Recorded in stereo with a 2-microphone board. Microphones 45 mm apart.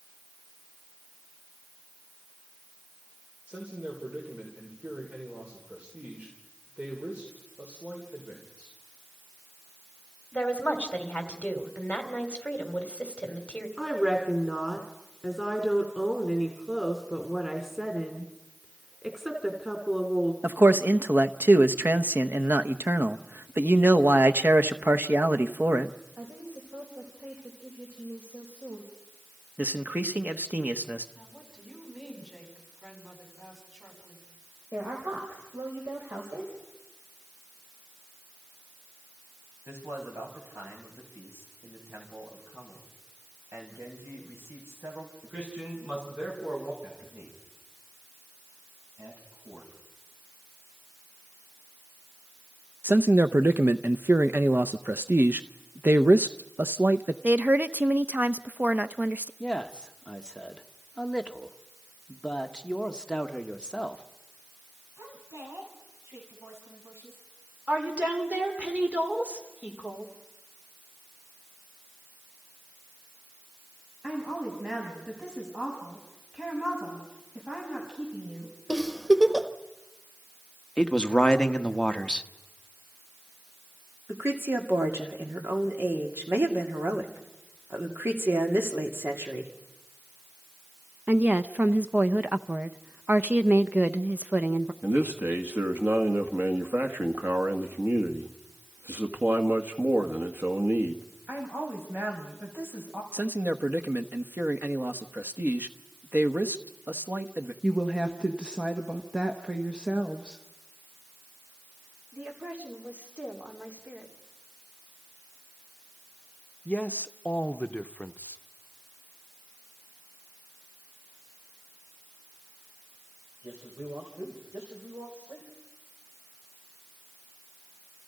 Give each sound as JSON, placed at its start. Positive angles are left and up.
{"t": 3.5, "sound": "a man speaking", "side_deg": -25, "distance_m": 3.5}
{"t": 10.3, "sound": "a woman speaking", "side_deg": 25, "distance_m": 3.0}
{"t": 13.8, "sound": "a woman speaking", "side_deg": -10, "distance_m": 2.5}
{"t": 20.4, "sound": "a man speaking", "side_deg": -50, "distance_m": 0.9}
{"t": 26.2, "sound": "a woman speaking", "side_deg": -65, "distance_m": 4.5}
{"t": 29.6, "sound": "a man speaking", "side_deg": -40, "distance_m": 1.2}
{"t": 31.1, "sound": "a woman speaking", "side_deg": 5, "distance_m": 9.0}
{"t": 34.7, "sound": "a woman speaking", "side_deg": -85, "distance_m": 4.5}
{"t": 39.7, "sound": "a man speaking", "side_deg": -65, "distance_m": 5.5}
{"t": 45.2, "sound": "a man speaking", "side_deg": -30, "distance_m": 8.5}
{"t": 46.8, "sound": "a man speaking", "side_deg": -80, "distance_m": 7.5}
{"t": 52.8, "sound": "a man speaking", "side_deg": -50, "distance_m": 0.6}
{"t": 57.2, "sound": "a woman speaking", "side_deg": -35, "distance_m": 0.7}
{"t": 59.4, "sound": "a man speaking", "side_deg": 20, "distance_m": 1.3}
{"t": 65.0, "sound": "a woman speaking", "side_deg": -75, "distance_m": 8.5}
{"t": 67.7, "sound": "a woman speaking", "side_deg": -25, "distance_m": 3.5}
{"t": 74.0, "sound": "a woman speaking", "side_deg": -15, "distance_m": 6.5}
{"t": 78.7, "sound": "a giggle", "side_deg": -5, "distance_m": 1.4}
{"t": 80.8, "sound": "a man speaking", "side_deg": 20, "distance_m": 1.2}
{"t": 84.1, "sound": "a woman speaking", "side_deg": -55, "distance_m": 2.5}
{"t": 91.1, "sound": "a woman speaking", "side_deg": -35, "distance_m": 0.7}
{"t": 94.8, "sound": "a man speaking", "side_deg": -50, "distance_m": 1.7}
{"t": 101.3, "sound": "a woman speaking", "side_deg": -50, "distance_m": 5.5}
{"t": 103.1, "sound": "a man speaking", "side_deg": -45, "distance_m": 1.1}
{"t": 107.6, "sound": "a woman speaking", "side_deg": -20, "distance_m": 1.3}
{"t": 112.1, "sound": "a woman speaking", "side_deg": -25, "distance_m": 3.0}
{"t": 116.7, "sound": "a man speaking", "side_deg": 30, "distance_m": 0.8}
{"t": 123.4, "sound": "a man speaking", "side_deg": -85, "distance_m": 4.5}